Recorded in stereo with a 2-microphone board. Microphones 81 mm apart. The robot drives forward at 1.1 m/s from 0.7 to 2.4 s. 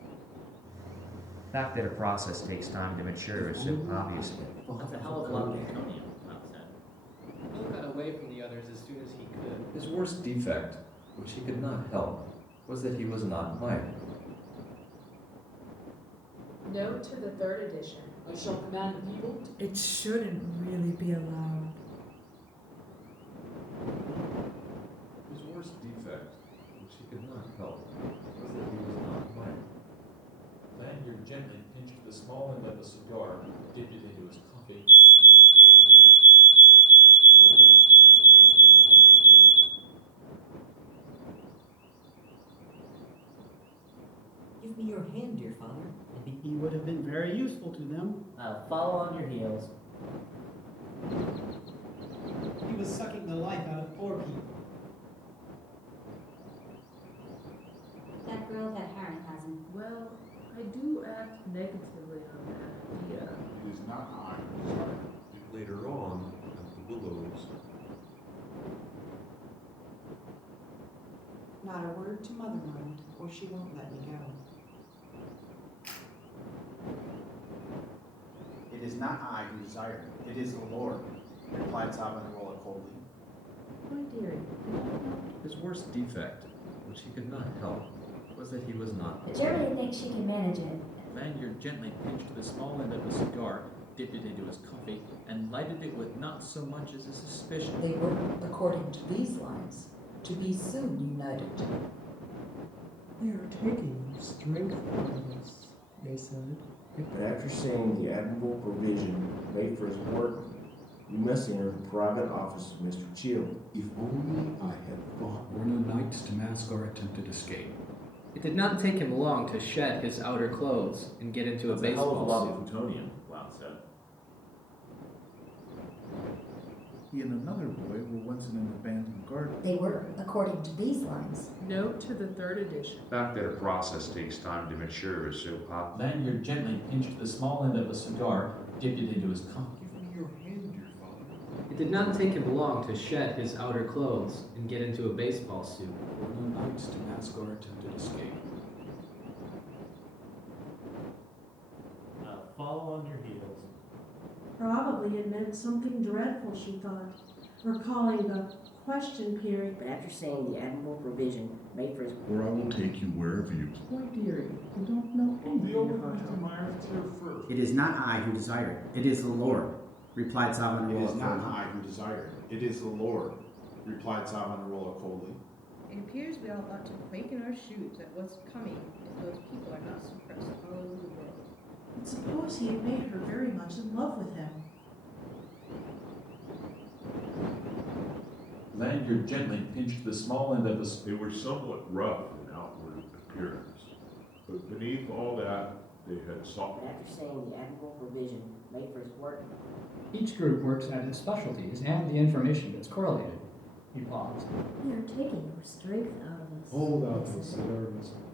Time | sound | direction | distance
1.5 | a man speaking | 25° right (ahead or behind) | 1.6 m
3.4 | a man speaking | 35° left (ahead or behind) | 4 m
4.8 | a man speaking | 15° left (ahead or behind) | 1.5 m
7.5 | a man speaking | 10° left (ahead or behind) | 2 m
9.7 | a man speaking | 20° left (ahead or behind) | 2.5 m
16.6 | a woman speaking | 45° left (ahead or behind) | 3.5 m
18.2 | a woman speaking | 45° left (ahead or behind) | 3.5 m
19.6 | a woman speaking | 30° right (ahead or behind) | 1.1 m
25.3 | a man speaking | 15° left (ahead or behind) | 1.9 m
30.7 | a man speaking | 55° left (ahead or behind) | 3 m
34.9 | a fire alarm | 20° right (ahead or behind) | 2 m
44.6 | a man speaking | 5° left (ahead or behind) | 3 m
46.4 | a man speaking | 15° left (ahead or behind) | 1.2 m
48.4 | a man speaking | 20° left (ahead or behind) | 3 m
52.7 | a man speaking | 5° left (ahead or behind) | 3 m
58.3 | a woman speaking | 10° left (ahead or behind) | 4 m
59.7 | a woman speaking | 25° left (ahead or behind) | 1.5 m
63.5 | a man speaking | 65° left (ahead or behind) | 3 m
65.5 | a man speaking | 5° right (ahead or behind) | 2.0 m
71.6 | a woman speaking | 10° left (ahead or behind) | 3 m
75.8 | a camera shutter | 15° left (ahead or behind) | 1.9 m
78.7 | a man speaking | 40° left (ahead or behind) | 4 m
83.9 | a woman speaking | 15° right (ahead or behind) | 1.5 m
85.4 | a man speaking | 15° left (ahead or behind) | 1.5 m
89.3 | a woman speaking | 55° left (ahead or behind) | 3 m
91.1 | a man speaking | 25° left (ahead or behind) | 1.3 m
97.8 | a woman speaking | 60° left (ahead or behind) | 3 m
103.2 | a woman speaking | 20° right (ahead or behind) | 1.9 m
107.1 | a man speaking | 50° left (ahead or behind) | 1.9 m
113.7 | a man speaking | 50° left (ahead or behind) | 2.5 m
115.5 | a man speaking | 20° left (ahead or behind) | 1.6 m
118.3 | a man speaking | 25° left (ahead or behind) | 1.4 m
121.7 | a man speaking | 30° left (ahead or behind) | 1.6 m
127.1 | a man speaking | 20° left (ahead or behind) | 1.4 m
129.6 | a woman speaking | 40° left (ahead or behind) | 2.5 m
131.6 | a woman speaking | 25° left (ahead or behind) | 1.2 m
133.1 | a man speaking | 10° left (ahead or behind) | 1.8 m
135.9 | a man speaking | 20° left (ahead or behind) | 4 m
139.8 | a man speaking | 15° left (ahead or behind) | 2 m
141.7 | a man speaking | 10° right (ahead or behind) | 1.4 m
146.2 | a man speaking | 10° left (ahead or behind) | 3.5 m
152.2 | a man speaking | 10° right (ahead or behind) | 3 m
154.6 | a woman speaking | 40° left (ahead or behind) | 2 m
159.8 | a man speaking | 35° left (ahead or behind) | 1.5 m
162.3 | a man speaking | 15° left (ahead or behind) | 1.1 m
163.9 | a woman speaking | 10° left (ahead or behind) | 1.5 m
165.4 | a man speaking | 40° left (ahead or behind) | 3 m
167.5 | a man speaking | 30° right (ahead or behind) | 1.6 m
170.9 | a man speaking | 15° left (ahead or behind) | 3 m
175.9 | a woman speaking | 15° left (ahead or behind) | 1.5 m
182.0 | a woman speaking | 15° left (ahead or behind) | 1.8 m
188.7 | a man speaking | 45° left (ahead or behind) | 3 m
191.1 | a man speaking | 20° left (ahead or behind) | 1.5 m
196.8 | a man speaking | 45° left (ahead or behind) | 3.5 m
200.1 | a man speaking | 40° left (ahead or behind) | 2.5 m
204.8 | a woman speaking | 25° left (ahead or behind) | 1.4 m
206.7 | a man speaking | 10° left (ahead or behind) | 2 m